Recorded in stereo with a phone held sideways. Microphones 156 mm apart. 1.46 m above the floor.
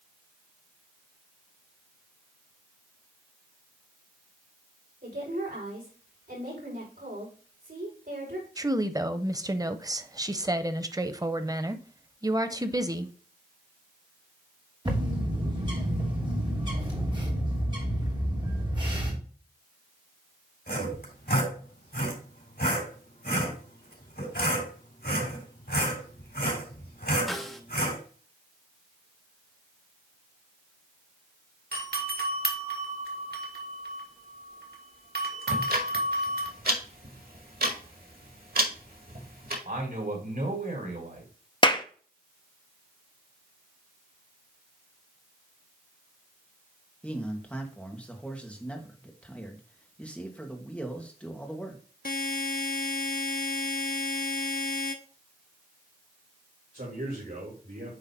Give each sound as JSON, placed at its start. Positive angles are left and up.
{"t": 5.0, "sound": "a woman speaking", "side_deg": -75, "distance_m": 5.0}
{"t": 8.6, "sound": "a woman speaking", "side_deg": -25, "distance_m": 0.6}
{"t": 14.8, "sound": "a bird", "side_deg": -30, "distance_m": 2.5}
{"t": 20.7, "sound": "sawing", "side_deg": 80, "distance_m": 3.5}
{"t": 27.3, "sound": "a snare drum", "side_deg": 0, "distance_m": 0.8}
{"t": 31.7, "sound": "a doorbell", "side_deg": -80, "distance_m": 1.8}
{"t": 35.5, "sound": "ticking", "side_deg": -70, "distance_m": 1.7}
{"t": 39.6, "sound": "a man speaking", "side_deg": -70, "distance_m": 4.5}
{"t": 41.6, "sound": "a clap", "side_deg": 30, "distance_m": 0.6}
{"t": 47.0, "sound": "a man speaking", "side_deg": 5, "distance_m": 1.6}
{"t": 52.0, "sound": "a buzzer", "side_deg": 65, "distance_m": 0.8}
{"t": 56.7, "sound": "a man speaking", "side_deg": -75, "distance_m": 4.0}